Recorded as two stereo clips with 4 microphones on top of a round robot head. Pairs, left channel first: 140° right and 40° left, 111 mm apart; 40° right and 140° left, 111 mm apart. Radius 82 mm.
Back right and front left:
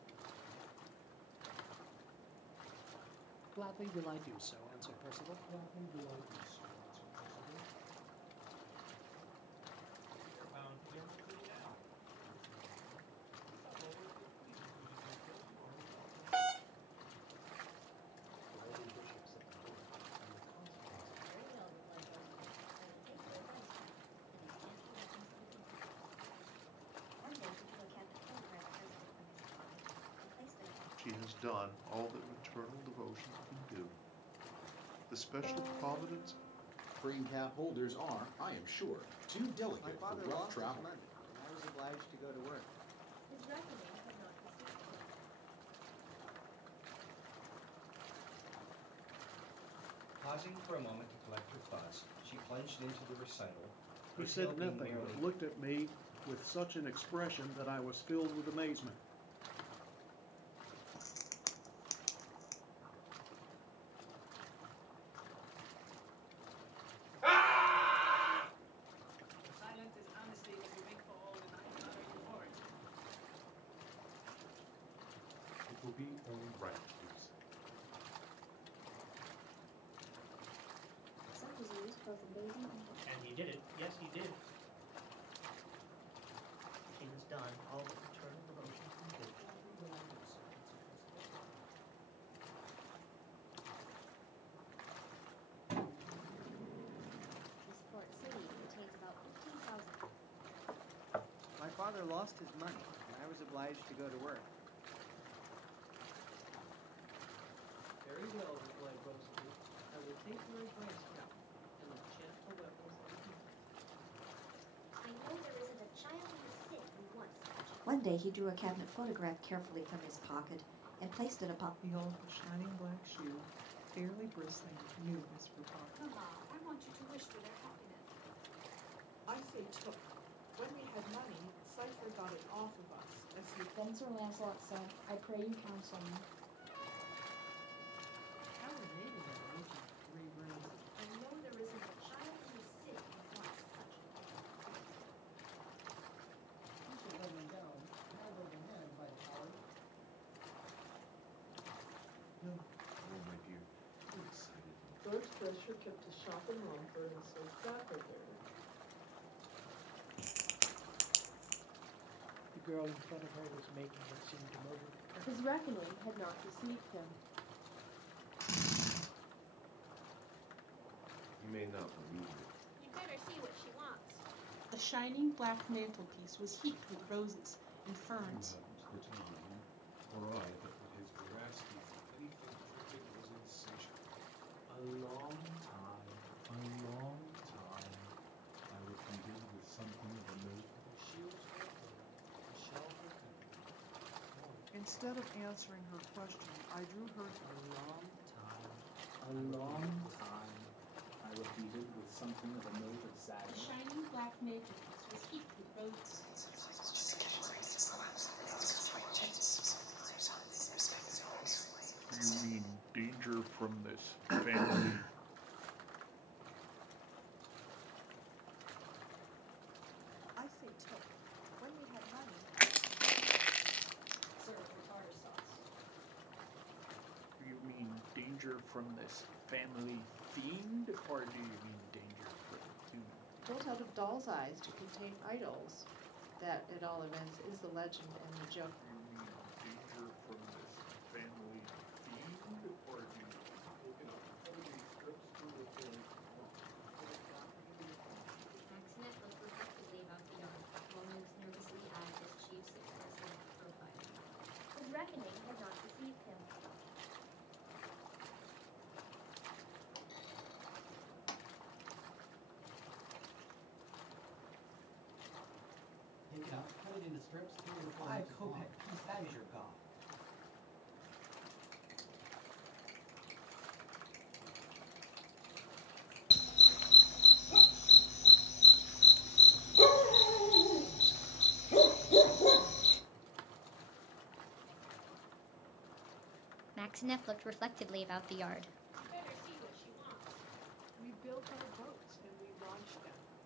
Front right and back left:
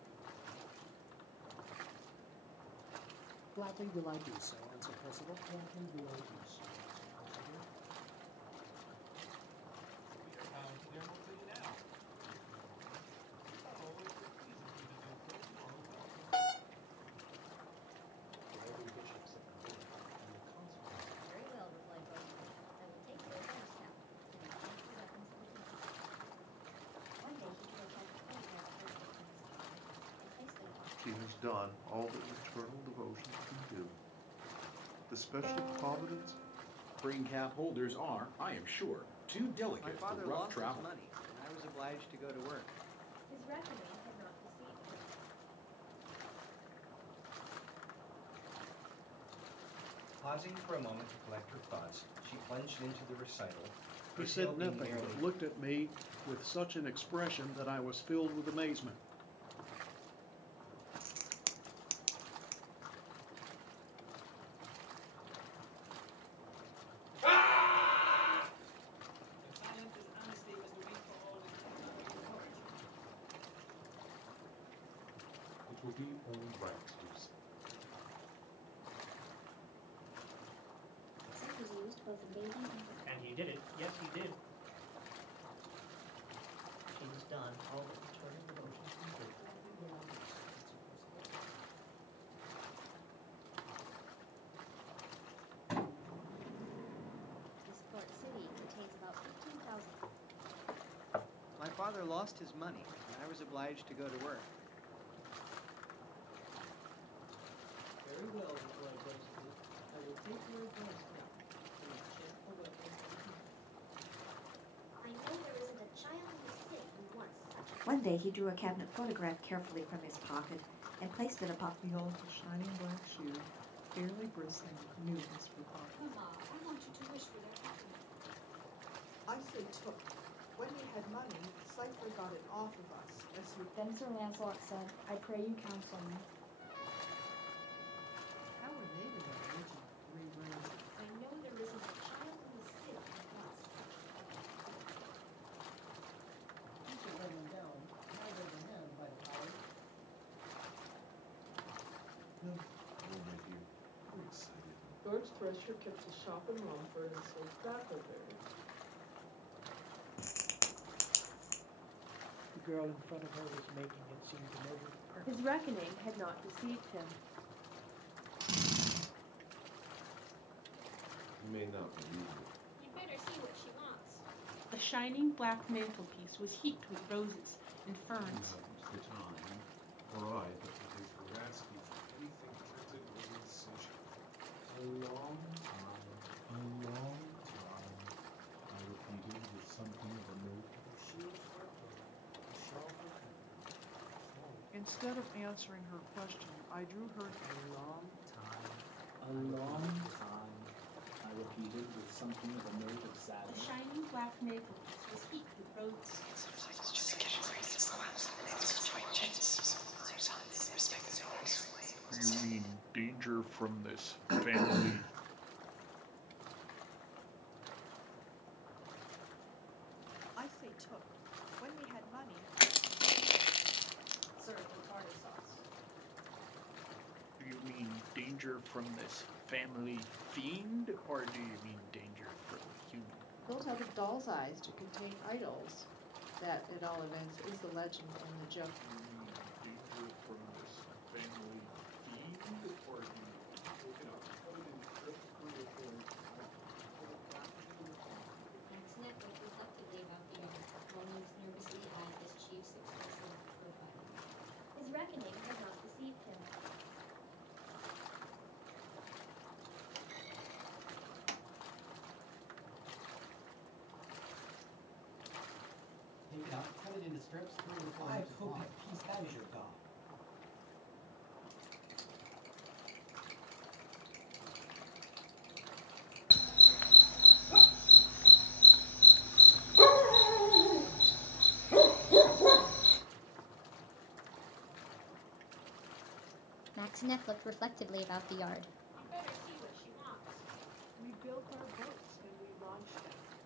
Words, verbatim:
Gladly will I do so, answered Percival. Gladly will I do so, answered Percival. Um, then what do we now? All the bishops at the court and the consequences. Very well, replied Percival. I will take your advice, Jack. It is time to let them speak in peace. I'm going to give a check to take care of the first victim. She has done all that maternal devotion can do. The special providence spring cap holders are, I am sure, too delicate for rough travel. Money, and I was obliged to go to work. His reckoning had not preceded. Pausing for a moment to collect her thoughts, she plunged into the recital. He said nothing, but looked at me with such an expression that I was filled with amazement. It will be only right to do so. Sex was used both in bathing and... And he did it. Yes, he did. She has done all that maternal devotion can do. This port city contains about fifteen thousand. My father lost his money, and I was obliged to go to work. Very well, replied Percival. I will take your advice, Captain. I will check for weapons and I know there isn't a child in the city who wants such a... One day he drew a cabinet photograph carefully from his pocket and placed it upon... Behold the shining black shoe, fairly bristling with newness for papa. Mamma, I want you to wish for their happiness. I say took. When we had money, Cypher got it off of us, as he... Then Sir Lancelot said, I pray you counsel me. How are they to that age of three rings? I know there isn't a child in the city who wants such a thing. You should bring them down, neither the men by the power. No, oh my dear, we're excited. George Thresher kept a shop in Romford and sold tobacco there. The girl in front of her was making it seem to Mildred perfect. His reckoning had not deceived him. You may not believe it. You better see what she wants. A shining black mantelpiece was heaped with roses and ferns. You haven't the time, or I, but it is Verasky that anything printed was insatiable. A long time, a long time, I repeated with something of a note. Shoes for her, a shawl for Henry. Instead of answering her question, I drew her... A long time, a long time. I repeated with something of a note of sadness. A shining black mantelpiece was heaped with roses. You mean danger from this family? I say took. When we had money... Serve with tartar sauce. You mean danger from this family fiend, or do you mean danger from human? Built out of doll's eyes to contain idols. That, at all events, is the legend and the joke. You mean danger from this family fiend, or do you mean... They cannot hold in strips for your boys to walk. For the classes to the palm. The prince neck looked reflectively about the yard. Romans nervously eyed his chief's expressive profile. His reckoning had not deceived him. Take it out, cut it into strips, three or four inches long. Five kopek piece, that is your god. Maxineff looked reflectively about the yard. You better see what she wants. We built our boats and we launched them.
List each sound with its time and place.
3.5 s a man speaking: 70° right, 0.8 m
5.5 s a man speaking: 60° right, 3 m
10.2 s a man speaking: 45° left, 4 m
16.3 s a doorbell: 30° right, 1.6 m
18.5 s a man speaking: 175° right, 1.7 m
21.3 s a woman speaking: 45° left, 2 m
27.2 s a woman speaking: 100° left, 3.5 m
31.0 s a man speaking: 120° left, 1.2 m
35.4 s a piano: 175° right, 0.9 m
37.0 s a man speaking: 105° right, 1.4 m
39.8 s a man speaking: 110° right, 1.2 m
43.3 s a woman speaking: 55° left, 3 m
50.2 s a man speaking: 115° right, 3 m
54.2 s a man speaking: 100° right, 0.8 m
61.0 s a crack: 165° left, 0.7 m
67.2 s a scream: 50° right, 3 m
69.4 s a man speaking: 50° right, 2.5 m
71.6 s an explosion: 20° left, 2 m
75.7 s a man speaking: 75° right, 1.8 m
81.3 s a woman speaking: 160° left, 1.5 m
83.0 s a man speaking: 75° left, 2.5 m
86.9 s a man speaking: 105° left, 2 m
89.4 s a man speaking: 75° right, 3.5 m
95.7 s a sliding door: 55° left, 3.5 m
97.7 s a woman speaking: straight behind, 1.2 m
100.0 s knocking: 80° right, 0.7 m
101.6 s a man speaking: 35° left, 0.7 m
108.0 s a woman speaking: 60° right, 2.5 m
115.0 s a woman speaking: 90° left, 2.5 m
117.9 s a woman speaking: 15° left, 0.8 m
121.8 s a woman speaking: straight ahead, 0.9 m
126.0 s a woman speaking: 115° left, 2.5 m
129.3 s a woman speaking: 10° left, 1.7 m
133.8 s a woman speaking: 25° left, 0.9 m
136.6 s a trumpet: 85° right, 1.8 m
138.6 s a woman speaking: 165° left, 1.3 m
141.0 s a woman speaking: 95° left, 3.5 m
146.9 s a man speaking: 90° right, 3 m
152.4 s a man speaking: 145° left, 1.4 m
155.0 s a woman speaking: 175° right, 1.9 m
160.2 s a crack: 25° left, 0.8 m
162.6 s a man speaking: 95° left, 0.9 m
165.3 s a woman speaking: 150° right, 0.9 m
168.4 s a drill: 165° left, 1.3 m
171.4 s a man speaking: 110° left, 1.9 m
172.8 s a woman speaking: 40° right, 1.5 m
174.7 s a woman speaking: 25° left, 1.1 m
178.2 s a woman speaking: 125° right, 3 m
180.8 s a man speaking: 15° left, 2 m
184.7 s a man speaking: 50° right, 2 m
186.5 s a man speaking: 115° left, 2.5 m
190.8 s a man speaking: 15° left, 1.5 m
194.7 s a woman speaking: 105° right, 0.7 m
197.4 s a man speaking: 20° left, 1.1 m
199.2 s a man speaking: 150° left, 1.4 m
203.5 s a woman speaking: 105° right, 3 m
206.1 s whispering: 115° right, 1.0 m
212.1 s a man speaking: 60° left, 0.7 m
214.3 s throat clearing: 105° left, 3.5 m
220.4 s a woman speaking: 45° left, 1.0 m
222.6 s crushing: 65° right, 0.6 m
224.4 s a woman speaking: 110° right, 3 m
227.4 s a man speaking: 55° left, 0.9 m
233.4 s a woman speaking: straight ahead, 1.3 m
238.8 s a man speaking: 165° left, 1.2 m
243.8 s a man speaking: 35° left, 2.5 m
248.7 s a woman speaking: 65° right, 3.5 m
254.8 s a woman speaking: 115° left, 2.0 m
259.9 s a clunk: 165° left, 0.6 m
266.3 s a man speaking: 45° left, 4 m
267.8 s a man speaking: 110° left, 3 m
271.5 s a finger snap: 100° left, 3.5 m
276.3 s a dog barking: 115° right, 0.7 m
286.8 s a woman speaking: 45° right, 0.8 m
288.9 s a woman speaking: 120° right, 3 m
291.0 s a woman speaking: 140° left, 0.9 m